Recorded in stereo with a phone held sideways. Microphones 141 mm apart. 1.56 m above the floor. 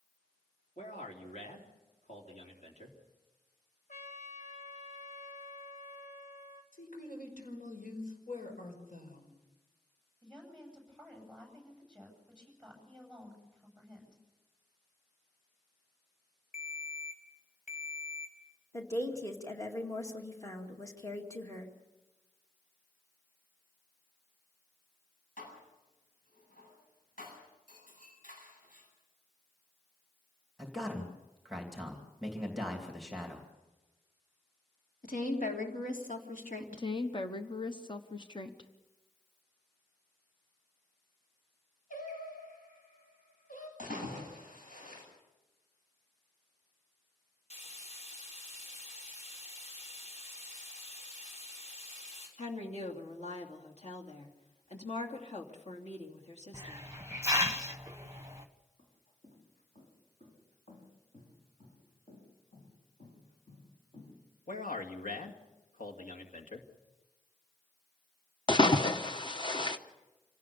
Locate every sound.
0.8 s a man speaking: 60° left (ahead or behind), 3 m
3.9 s a trumpet: 60° left (ahead or behind), 2.5 m
6.7 s a woman speaking: 75° left (ahead or behind), 5.5 m
10.2 s a woman speaking: 10° left (ahead or behind), 9 m
16.5 s a ringtone: 80° left, 4.5 m
18.7 s a woman speaking: 20° left (ahead or behind), 2.5 m
25.4 s dishes clattering: 75° left (ahead or behind), 9 m
30.6 s a man speaking: centre (ahead or behind), 2.5 m
35.0 s a woman speaking: 80° left, 3 m
36.7 s a woman speaking: 35° left (ahead or behind), 1.0 m
41.9 s singing: 85° left, 6.5 m
43.8 s a splash: 75° left (ahead or behind), 9.5 m
47.5 s frying: 50° left (ahead or behind), 5.5 m
52.4 s a woman speaking: 55° left (ahead or behind), 3 m
56.5 s a hiss: 20° right (ahead or behind), 1.3 m
58.8 s footsteps: 45° left (ahead or behind), 5.5 m; by 64.2 s 50° left (ahead or behind), 9 m
64.5 s a man speaking: 70° left (ahead or behind), 2 m
68.5 s a splash: 35° left (ahead or behind), 1.1 m